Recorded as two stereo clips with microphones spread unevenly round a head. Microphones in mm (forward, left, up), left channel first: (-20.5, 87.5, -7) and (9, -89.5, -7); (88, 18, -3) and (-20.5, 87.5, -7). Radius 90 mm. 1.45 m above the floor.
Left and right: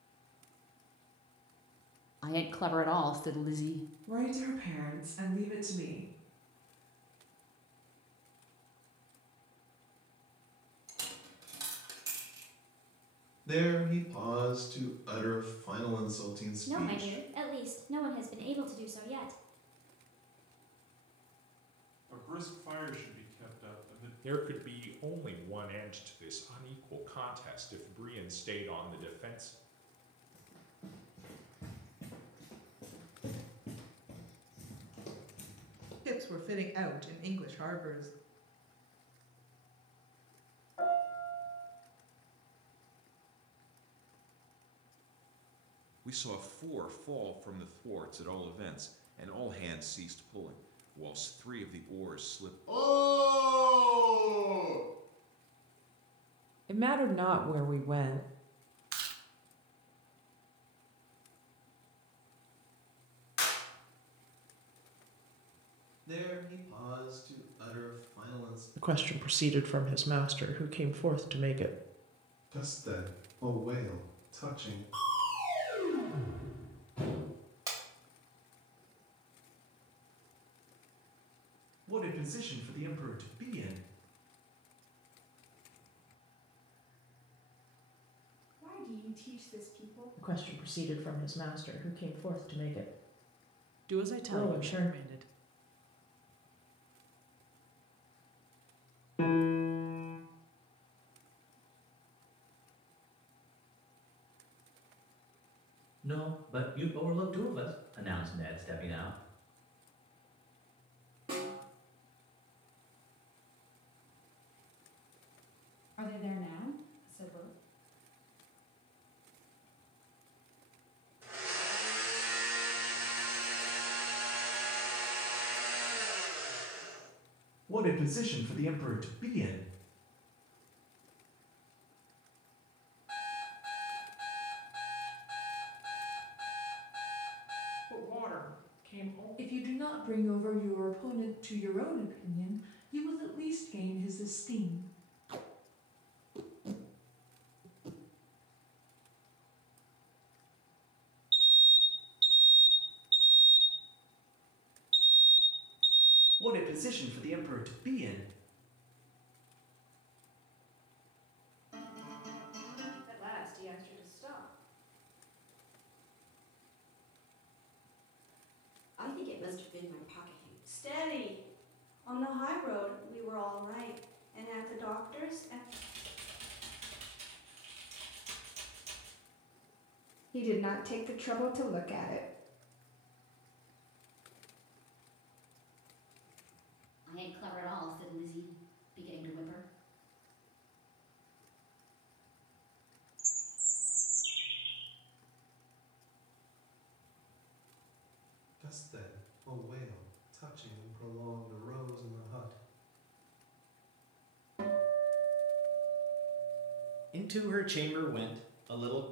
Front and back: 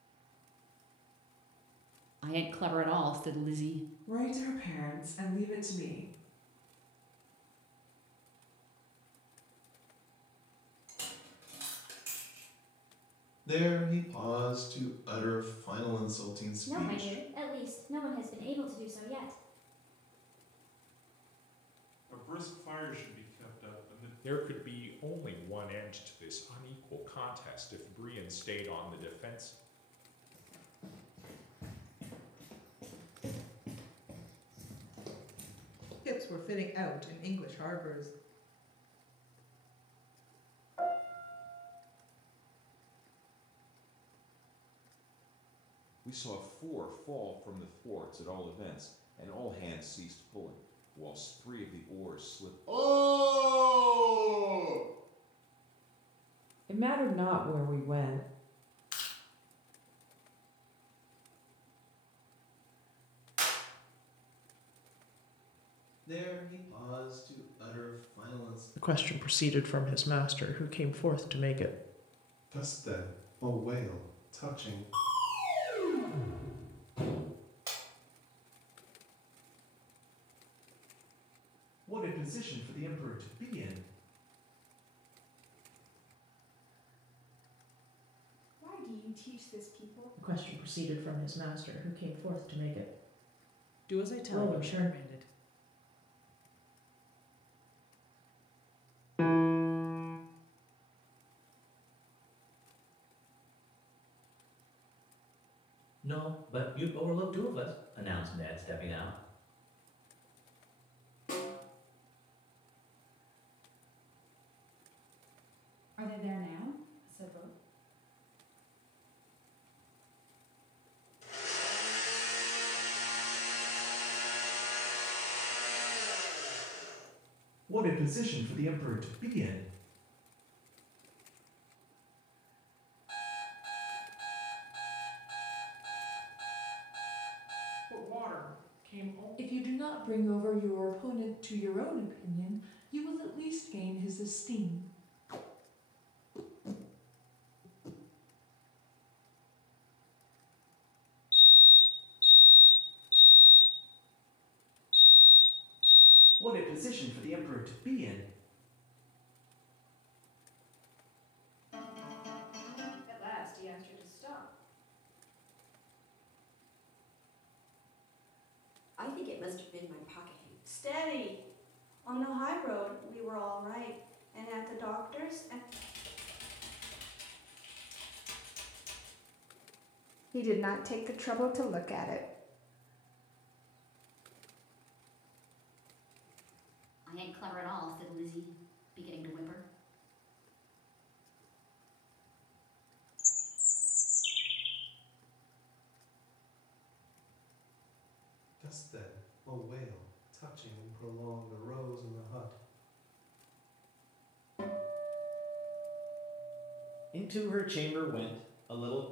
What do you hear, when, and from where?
2.2 s a woman speaking: 165° left, 0.6 m
4.1 s a woman speaking: 35° right, 1.5 m
10.9 s a dropped coin: 140° right, 1.3 m
13.5 s a man speaking: 15° left, 2 m
16.7 s a woman speaking: 140° right, 0.8 m
22.1 s a man speaking: 15° right, 2.5 m
24.2 s a man speaking: 35° right, 0.8 m
30.3 s running footsteps: 15° left, 2.5 m; by 36.0 s 125° left, 2.0 m
36.0 s a woman speaking: 50° right, 1.0 m
40.8 s a piano: 30° left, 3.5 m
46.0 s a man speaking: 100° right, 0.6 m
52.7 s a shout: 105° left, 1.3 m
56.7 s a woman speaking: 145° right, 0.6 m
58.9 s chewing: 45° right, 0.6 m
63.4 s a clap: 130° left, 1.6 m
66.1 s a man speaking: 70° right, 1.2 m
68.8 s a woman speaking: 30° right, 0.5 m
72.5 s a man speaking: 15° right, 2.0 m
74.9 s crushing: 15° left, 3 m
77.7 s breaking glass: 145° right, 1.8 m
81.9 s a man speaking: 105° right, 1.6 m
88.6 s a woman speaking: 10° left, 3 m
90.2 s a woman speaking: 170° left, 0.8 m
93.9 s a woman speaking: 60° right, 0.6 m
99.2 s a piano: 45° left, 1.2 m
106.0 s a man speaking: 5° left, 2 m
111.3 s a snare drum: 15° right, 2 m
116.0 s a woman speaking: 150° left, 2 m
121.2 s a blender: straight ahead, 1.5 m
127.7 s a man speaking: 170° left, 1.0 m
133.1 s an alarm clock: 15° left, 3 m
137.9 s a woman speaking: 150° left, 1.7 m
139.4 s a woman speaking: 25° left, 2 m
145.3 s tape being pulled: 70° right, 0.6 m
151.3 s a fire alarm: 100° right, 0.7 m
156.4 s a man speaking: 130° right, 1.6 m
161.7 s a guitar: 10° right, 2.5 m
163.1 s a woman speaking: 10° right, 3 m
169.0 s a woman speaking: 40° left, 2.5 m
170.7 s a woman speaking: 30° left, 3 m
175.7 s typing on a keyboard: 25° right, 1.4 m
180.3 s a woman speaking: 40° left, 0.8 m
187.1 s a woman speaking: 45° left, 3 m
193.2 s a bird: 10° right, 0.5 m
198.6 s a man speaking: 25° right, 2.0 m
204.6 s a guitar: 65° right, 1.5 m
207.1 s a man speaking: 115° right, 1.1 m